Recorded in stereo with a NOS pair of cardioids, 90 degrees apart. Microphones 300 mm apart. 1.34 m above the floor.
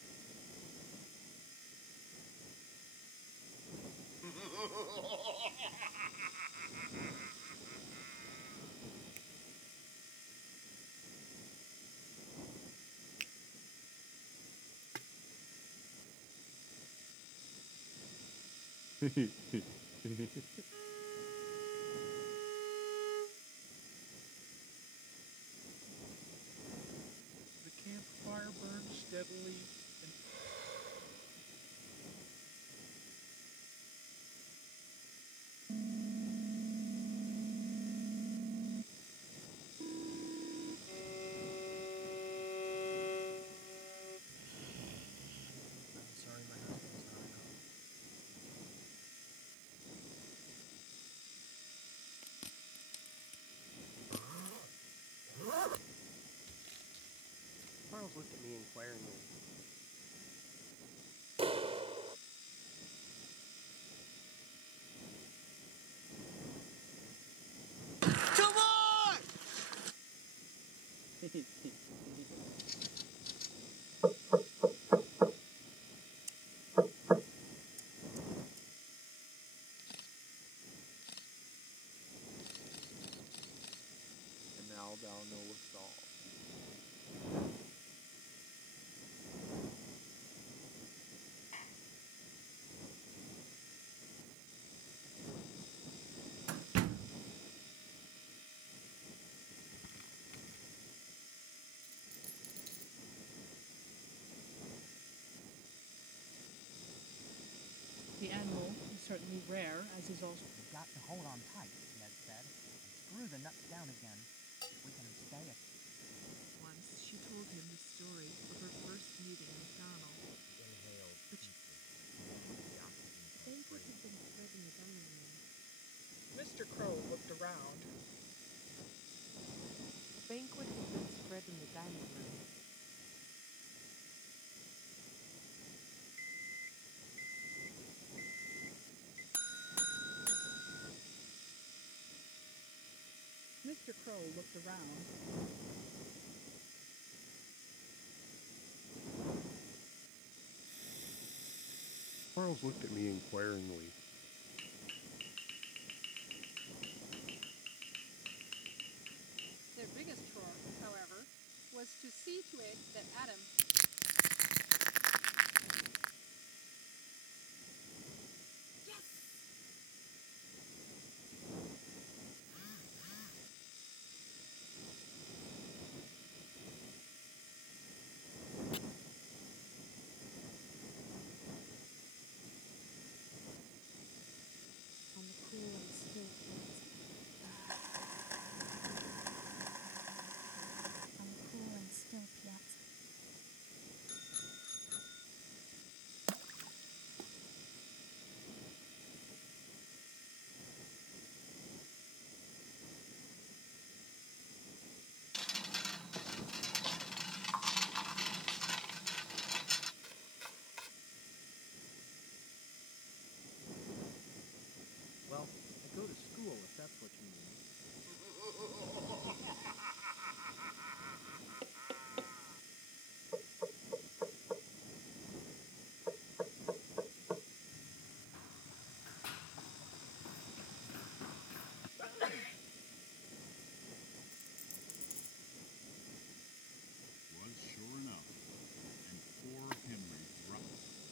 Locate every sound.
4.2 s laughter: 10° left; by 8.8 s 40° right
9.2 s a finger snap: 50° right
13.2 s a finger snap: 30° right
14.8 s a splash: 40° right
19.0 s laughter: 5° right
20.7 s a violin: 60° right
27.6 s a man speaking: 45° right
30.2 s breathing: 45° right
35.7 s typing on a keyboard: 30° right
40.9 s a violin: 25° left
44.3 s snoring: 65° right
46.0 s a man speaking: 65° right
52.2 s chewing: 25° left
54.1 s a zipper: 60° right
56.5 s sawing: 40° right
57.9 s a man speaking: straight ahead
61.4 s a clap: 20° right
68.0 s a shout: 55° right
71.1 s laughter: 50° right
72.6 s a bird: 30° left
74.0 s knocking: 10° right
76.3 s scissors: 10° right
79.8 s a camera shutter: 35° left
84.6 s a man speaking: straight ahead
91.5 s a clap: 25° left
96.5 s a door slam: 55° right
99.6 s crumpling: 40° left
101.8 s a dropped coin: 35° right
108.2 s a woman speaking: 30° right
110.5 s a man speaking: straight ahead
114.6 s a bell: 15° left
116.6 s a woman speaking: 45° right
120.5 s a man speaking: 60° left
123.3 s a woman speaking: 70° right
126.3 s a woman speaking: 35° left
130.2 s a woman speaking: 5° right
136.2 s an alarm clock: 10° right
139.3 s a buzzer: 10° right
143.6 s a woman speaking: 30° right
150.6 s a running tap: 25° right
152.4 s a man speaking: 35° left
154.6 s a clap: 5° left
159.8 s a woman speaking: 55° right
163.6 s crushing: 55° right
168.8 s a woman speaking: 65° left
172.4 s a phone buzzing: 65° left
178.7 s chopping: 20° left
185.2 s a woman speaking: 55° left
187.4 s a blender: 10° right
191.2 s a woman speaking: 50° right
194.1 s a bicycle bell: 65° left
196.3 s a splash: 50° right
205.3 s dripping: straight ahead
210.0 s chopping: straight ahead
215.3 s a man speaking: 50° left
218.1 s laughter: 10° right
221.6 s knocking: 20° right
223.3 s knocking: 5° right
227.7 s running footsteps: 65° left
232.0 s a sneeze: 40° left
234.3 s a dropped coin: 20° left
237.1 s a man speaking: 35° left
239.6 s a splash: 5° right